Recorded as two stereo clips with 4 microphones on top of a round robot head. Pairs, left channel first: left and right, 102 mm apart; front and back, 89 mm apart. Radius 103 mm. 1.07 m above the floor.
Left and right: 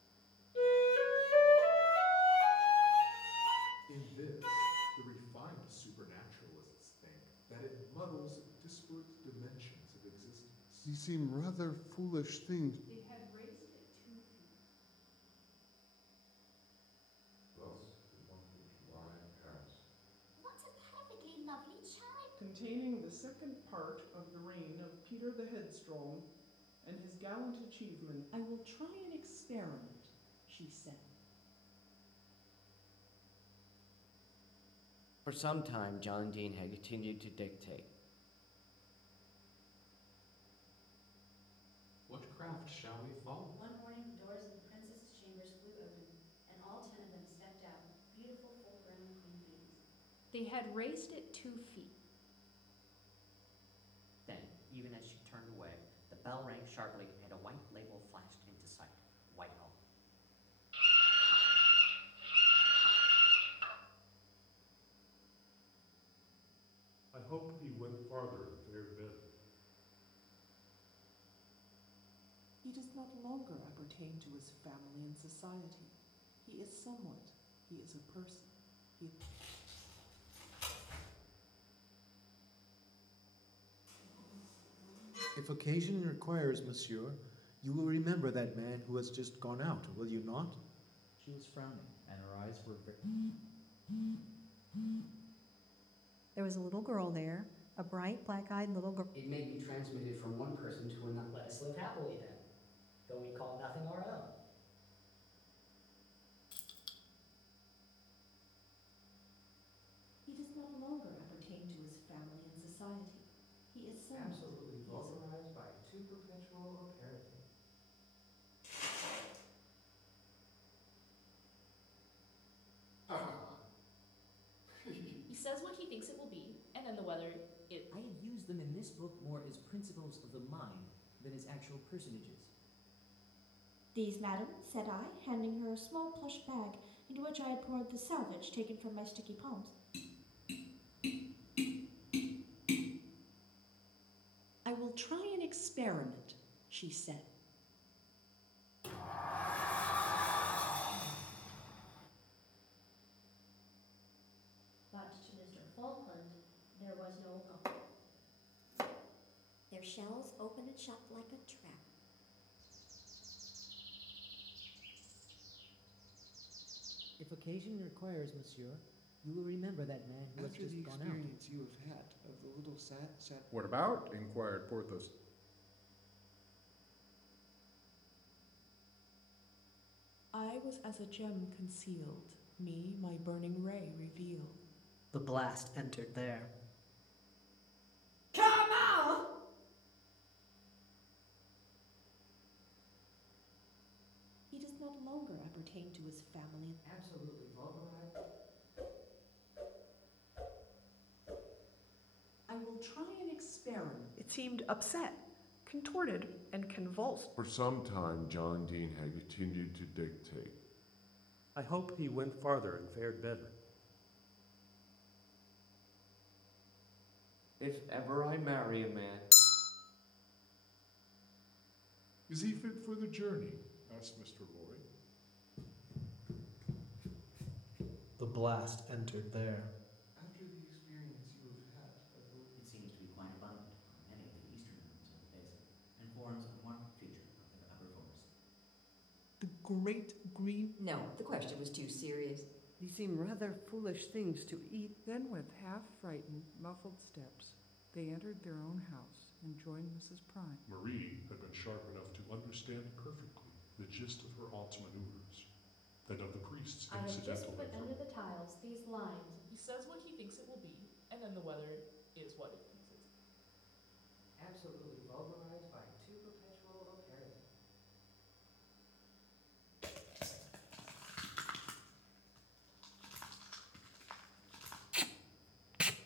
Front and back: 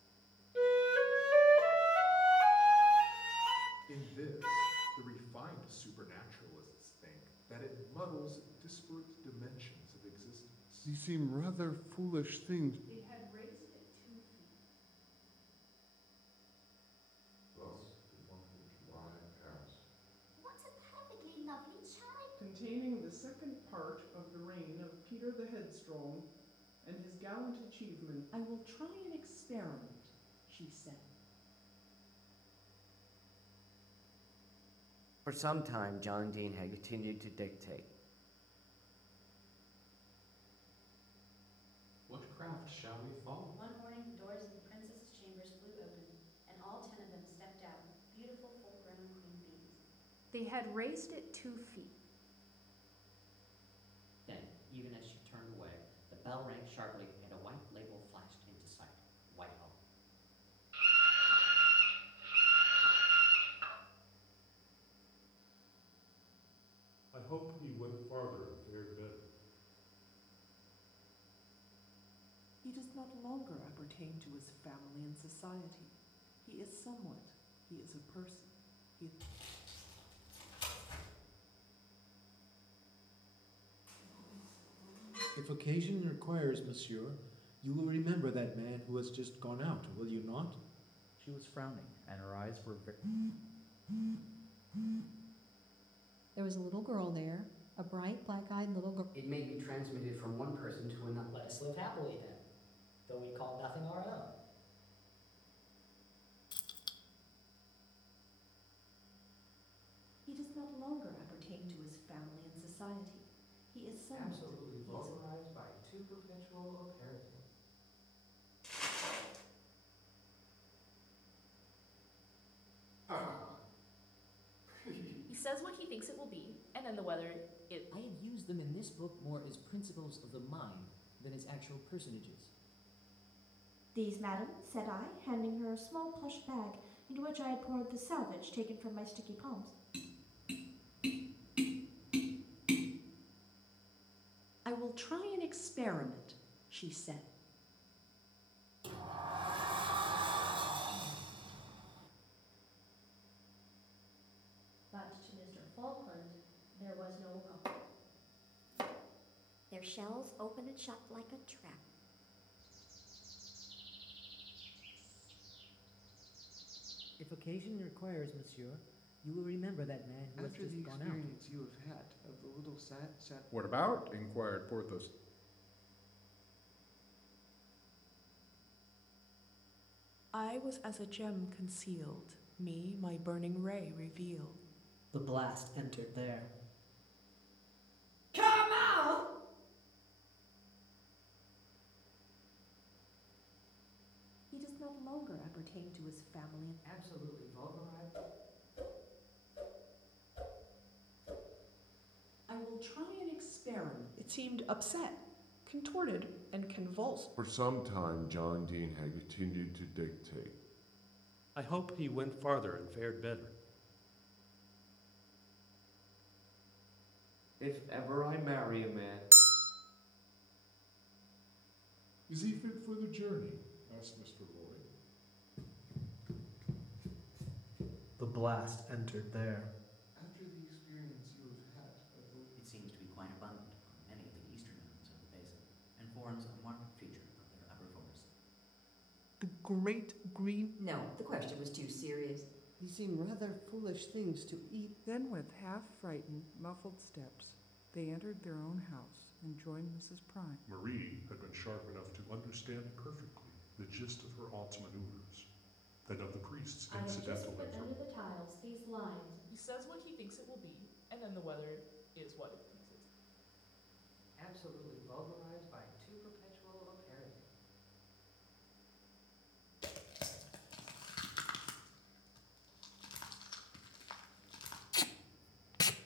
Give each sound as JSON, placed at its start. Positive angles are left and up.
{"t": 0.6, "sound": "a flute", "azimuth_deg": 100, "distance_m": 1.9}
{"t": 3.9, "sound": "a man speaking", "azimuth_deg": 75, "distance_m": 2.5}
{"t": 10.8, "sound": "a man speaking", "azimuth_deg": 125, "distance_m": 0.7}
{"t": 12.9, "sound": "a woman speaking", "azimuth_deg": 110, "distance_m": 4.5}
{"t": 17.5, "sound": "a man speaking", "azimuth_deg": 45, "distance_m": 4.0}
{"t": 20.4, "sound": "a woman speaking", "azimuth_deg": -130, "distance_m": 2.0}
{"t": 22.4, "sound": "a woman speaking", "azimuth_deg": -135, "distance_m": 1.1}
{"t": 28.3, "sound": "a woman speaking", "azimuth_deg": -110, "distance_m": 0.8}
{"t": 35.3, "sound": "a man speaking", "azimuth_deg": 125, "distance_m": 0.8}
{"t": 42.1, "sound": "a man speaking", "azimuth_deg": 140, "distance_m": 4.0}
{"t": 43.6, "sound": "a woman speaking", "azimuth_deg": 75, "distance_m": 7.0}
{"t": 50.3, "sound": "a woman speaking", "azimuth_deg": 120, "distance_m": 1.1}
{"t": 54.3, "sound": "a man speaking", "azimuth_deg": -155, "distance_m": 1.9}
{"t": 60.7, "sound": "a scream", "azimuth_deg": -125, "distance_m": 2.5}
{"t": 67.1, "sound": "a man speaking", "azimuth_deg": 5, "distance_m": 1.8}
{"t": 72.6, "sound": "a woman speaking", "azimuth_deg": -60, "distance_m": 0.9}
{"t": 79.2, "sound": "sawing", "azimuth_deg": 30, "distance_m": 4.0}
{"t": 83.9, "sound": "a chime", "azimuth_deg": 70, "distance_m": 4.5}
{"t": 85.4, "sound": "a man speaking", "azimuth_deg": -145, "distance_m": 0.8}
{"t": 91.2, "sound": "a man speaking", "azimuth_deg": 70, "distance_m": 0.8}
{"t": 93.0, "sound": "a phone buzzing", "azimuth_deg": 125, "distance_m": 1.4}
{"t": 96.4, "sound": "a woman speaking", "azimuth_deg": -155, "distance_m": 0.6}
{"t": 99.1, "sound": "a man speaking", "azimuth_deg": 110, "distance_m": 5.0}
{"t": 101.3, "sound": "a man speaking", "azimuth_deg": 25, "distance_m": 3.0}
{"t": 106.5, "sound": "keys jangling", "azimuth_deg": 40, "distance_m": 0.6}
{"t": 110.3, "sound": "a woman speaking", "azimuth_deg": 95, "distance_m": 1.7}
{"t": 114.1, "sound": "a man speaking", "azimuth_deg": 45, "distance_m": 5.0}
{"t": 118.6, "sound": "crumpling", "azimuth_deg": 85, "distance_m": 2.5}
{"t": 123.1, "sound": "laughter", "azimuth_deg": 125, "distance_m": 4.5}
{"t": 125.3, "sound": "a woman speaking", "azimuth_deg": 65, "distance_m": 1.5}
{"t": 127.9, "sound": "a man speaking", "azimuth_deg": 30, "distance_m": 0.8}
{"t": 133.9, "sound": "a woman speaking", "azimuth_deg": -115, "distance_m": 1.7}
{"t": 139.9, "sound": "tapping", "azimuth_deg": 100, "distance_m": 2.5}
{"t": 144.7, "sound": "a woman speaking", "azimuth_deg": -95, "distance_m": 0.8}
{"t": 148.8, "sound": "a sliding door", "azimuth_deg": 165, "distance_m": 1.0}
{"t": 154.9, "sound": "a woman speaking", "azimuth_deg": 120, "distance_m": 2.0}
{"t": 157.7, "sound": "chopping", "azimuth_deg": -145, "distance_m": 1.2}
{"t": 159.7, "sound": "a woman speaking", "azimuth_deg": 100, "distance_m": 1.2}
{"t": 162.6, "sound": "a bird", "azimuth_deg": -145, "distance_m": 1.6}
{"t": 167.2, "sound": "a man speaking", "azimuth_deg": -55, "distance_m": 0.5}
{"t": 170.4, "sound": "a man speaking", "azimuth_deg": -80, "distance_m": 0.7}
{"t": 173.5, "sound": "a man speaking", "azimuth_deg": -45, "distance_m": 0.9}
{"t": 180.3, "sound": "a woman speaking", "azimuth_deg": 90, "distance_m": 0.9}
{"t": 185.1, "sound": "a man speaking", "azimuth_deg": 175, "distance_m": 1.2}
{"t": 188.3, "sound": "a shout", "azimuth_deg": -150, "distance_m": 2.0}
{"t": 194.5, "sound": "a woman speaking", "azimuth_deg": -65, "distance_m": 0.7}
{"t": 196.8, "sound": "a man speaking", "azimuth_deg": 70, "distance_m": 3.5}
{"t": 198.1, "sound": "a whoosh", "azimuth_deg": 15, "distance_m": 3.0}
{"t": 202.5, "sound": "a woman speaking", "azimuth_deg": 150, "distance_m": 3.0}
{"t": 204.2, "sound": "a woman speaking", "azimuth_deg": 165, "distance_m": 1.0}
{"t": 207.4, "sound": "a man speaking", "azimuth_deg": 140, "distance_m": 0.8}
{"t": 211.6, "sound": "a man speaking", "azimuth_deg": -95, "distance_m": 0.8}
{"t": 217.6, "sound": "a man speaking", "azimuth_deg": -135, "distance_m": 1.4}
{"t": 219.3, "sound": "a bell", "azimuth_deg": 115, "distance_m": 0.5}
{"t": 222.3, "sound": "a man speaking", "azimuth_deg": -175, "distance_m": 1.6}
{"t": 225.6, "sound": "running footsteps", "azimuth_deg": 40, "distance_m": 1.1}
{"t": 228.2, "sound": "a man speaking", "azimuth_deg": -110, "distance_m": 1.3}
{"t": 230.2, "sound": "a man speaking", "azimuth_deg": 40, "distance_m": 7.0}
{"t": 232.6, "sound": "a man speaking", "azimuth_deg": 85, "distance_m": 3.0}
{"t": 239.4, "sound": "a woman speaking", "azimuth_deg": 100, "distance_m": 0.7}
{"t": 240.8, "sound": "a woman speaking", "azimuth_deg": -130, "distance_m": 1.7}
{"t": 242.8, "sound": "a man speaking", "azimuth_deg": -165, "distance_m": 0.6}
{"t": 245.1, "sound": "a woman speaking", "azimuth_deg": 35, "distance_m": 0.5}
{"t": 250.7, "sound": "a man speaking", "azimuth_deg": 125, "distance_m": 1.8}
{"t": 256.9, "sound": "a woman speaking", "azimuth_deg": 160, "distance_m": 5.0}
{"t": 259.5, "sound": "a woman speaking", "azimuth_deg": -45, "distance_m": 1.1}
{"t": 264.4, "sound": "a man speaking", "azimuth_deg": 80, "distance_m": 4.0}
{"t": 269.8, "sound": "tearing paper", "azimuth_deg": 10, "distance_m": 0.7}
{"t": 274.9, "sound": "tape being pulled", "azimuth_deg": -15, "distance_m": 0.5}